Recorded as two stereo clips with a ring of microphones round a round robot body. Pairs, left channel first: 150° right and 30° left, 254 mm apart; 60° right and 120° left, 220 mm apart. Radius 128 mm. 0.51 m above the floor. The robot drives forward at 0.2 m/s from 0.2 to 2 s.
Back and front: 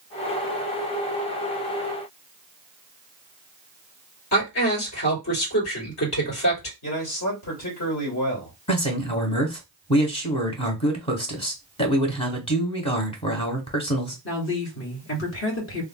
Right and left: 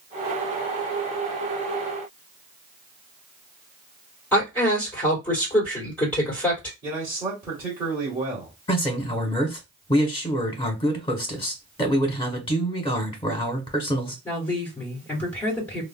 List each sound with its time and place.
4.3 s a man speaking: 145° right, 3 m
6.8 s a man speaking: 165° right, 1.7 m
8.7 s a man speaking: 105° right, 0.9 m
14.2 s a woman speaking: 140° right, 1.8 m